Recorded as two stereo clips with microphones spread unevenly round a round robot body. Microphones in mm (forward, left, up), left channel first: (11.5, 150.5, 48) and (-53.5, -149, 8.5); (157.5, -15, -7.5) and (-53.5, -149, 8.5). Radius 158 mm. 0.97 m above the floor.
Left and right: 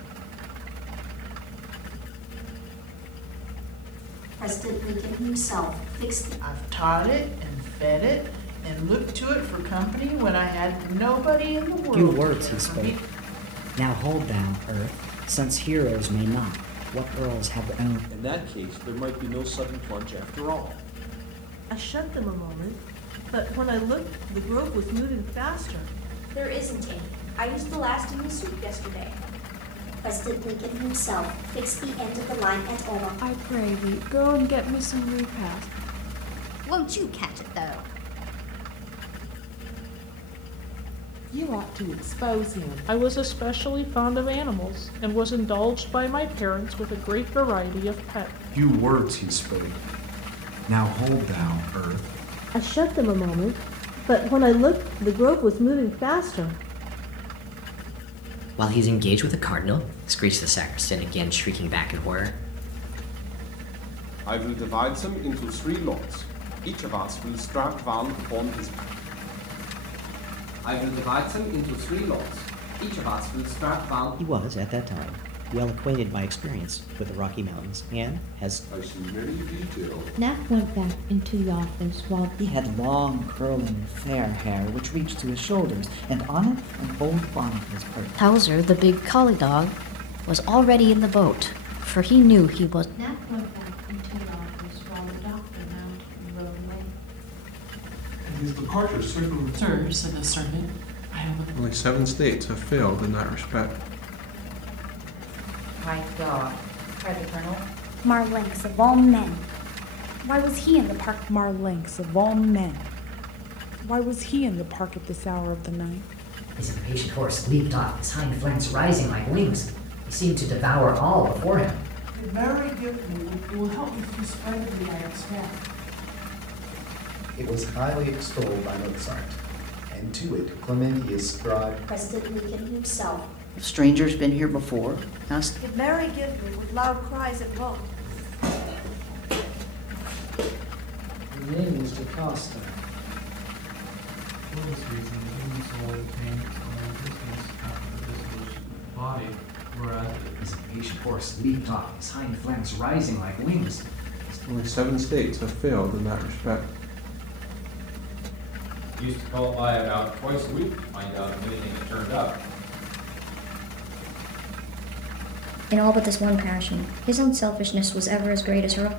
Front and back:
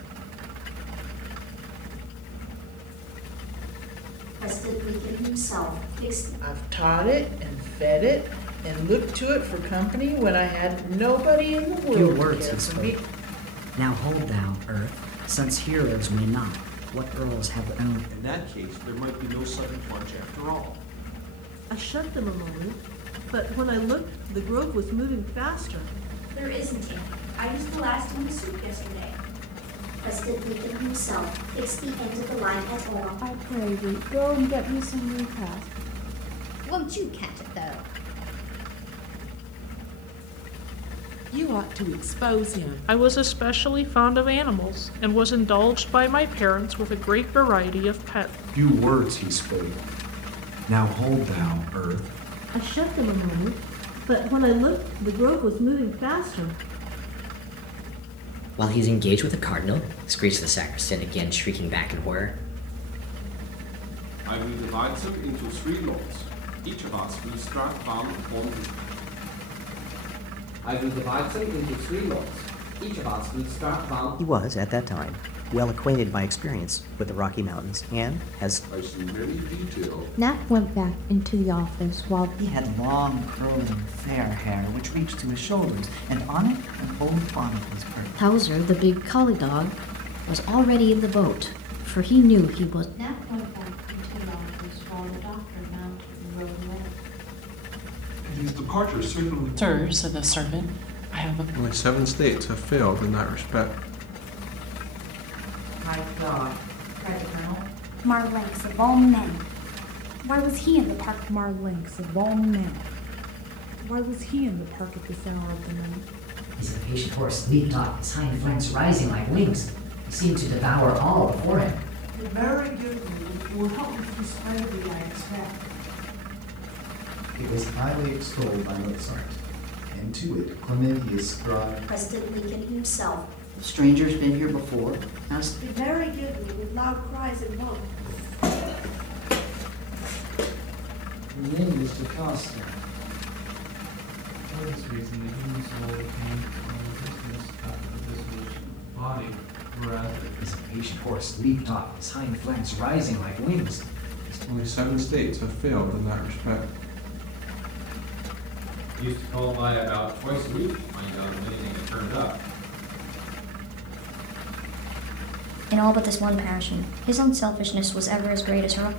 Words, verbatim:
President Lincoln himself fixed it. I've taught it and fed it and looked to it for company when I had nobody in the world. Few words he spoke. Now hold thou, earth, since heroes may not. What earls have their own? In that case, there might be no sudden plunge after all. I shut them a moment, but when I looked, the grove was moving faster. There isn't any. I used the last in the soup yesterday. President Lincoln himself fixed the end of the line at all. I pray thee, go and get me some repast. Won't you catch it, though? You ought to expose him. I was especially fond of animals, and was indulged by my parents with a great variety of pets. Few words he spoke. Now hold thou, earth. I shut them a moment, but when I looked, the grove was moving faster. While he's engaged with the cardinal, screeched the sacristan again, shrieking back in horror. I will divide them into three lots. Each of us will strike one upon his back. I will divide them into three lots. Each of us will strike one. He was, at that time, well acquainted by experience with the Rocky Mountains, and has... I see many details. Knapp went back into the office while... He had long, curling, fair hair which reached to his shoulders, and on it an old bonnet was perched. Hauser, the big collie dog, was already in the boat, for he knew he was... Knapp went back into the office while the doctor mounted and rode away. His departure certainly... Sir, said the servant, I have a... Only seven states have failed in that respect. My God, cried the colonel. Marlanx of all men. Why was he in the park? Marlanx of all men. Why was he in the park at this hour of the night? His impatient horse leaped off, his hind flanks rising like wings. He seemed to devour all before him. The very gift will help me through splendidly, I expect. It was highly extolled by Mozart, and to it Clementi ascribed... President Lincoln himself. The stranger's been here before? Asked. The very giver with loud cries at home. Your name, Mister Costa. For this reason, the human soul came from existence after the dissolution of the body, whereas his impatient horse leaped off, his hind flanks rising like wings. Only seven states have failed in that respect. Used to call by about twice a week to find out if anything had turned up. In all but this one passion, his unselfishness was ever as great as her.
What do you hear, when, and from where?
4.4 s a woman speaking: 165° left, 7 m
6.4 s a woman speaking: 90° right, 1.9 m
11.9 s a man speaking: 150° right, 1.0 m
18.1 s a man speaking: 175° right, 1.6 m
21.7 s a woman speaking: 120° right, 0.8 m
26.4 s a woman speaking: 160° left, 3.5 m
30.0 s a woman speaking: 155° left, 3.5 m
33.2 s a woman speaking: 105° left, 0.8 m
36.7 s a woman speaking: 75° left, 0.8 m
41.3 s a woman speaking: 5° right, 0.8 m
42.9 s a woman speaking: straight ahead, 0.6 m
48.5 s a man speaking: 135° right, 1.3 m
52.5 s a woman speaking: 160° left, 0.6 m
58.6 s a man speaking: 45° left, 1.0 m
64.3 s a man speaking: 160° left, 1.7 m
70.6 s a man speaking: 125° left, 2 m
74.2 s a man speaking: 45° right, 0.6 m
78.7 s a man speaking: 5° left, 2.5 m
80.2 s a woman speaking: 40° right, 0.7 m
82.4 s a man speaking: 175° right, 1.0 m
88.2 s a woman speaking: 70° left, 0.7 m
93.0 s a woman speaking: 160° right, 4.5 m
98.2 s a man speaking: 50° left, 4 m
99.6 s a woman speaking: 60° right, 2 m
101.5 s a man speaking: 25° left, 0.8 m
105.8 s a woman speaking: 175° left, 5 m
108.0 s a woman speaking: 60° left, 1.3 m
111.3 s a woman speaking: 150° left, 0.6 m
116.6 s a man speaking: 175° left, 4.5 m
122.2 s a woman speaking: 130° right, 3 m
123.5 s a woman speaking: straight behind, 6 m
127.4 s a man speaking: 170° left, 5 m
131.9 s a woman speaking: straight ahead, 4.5 m
133.6 s a man speaking: 170° left, 1.6 m
135.6 s a woman speaking: 100° left, 1.8 m
138.1 s footsteps: 40° right, 2.5 m; by 142.3 s 10° left, 3 m
141.3 s a man speaking: 170° right, 5 m
144.5 s a man speaking: 165° left, 7.5 m
150.4 s a man speaking: 35° left, 2 m
154.5 s a man speaking: straight behind, 1.2 m
159.0 s a man speaking: 170° left, 5.5 m
165.7 s a woman speaking: 160° right, 1.2 m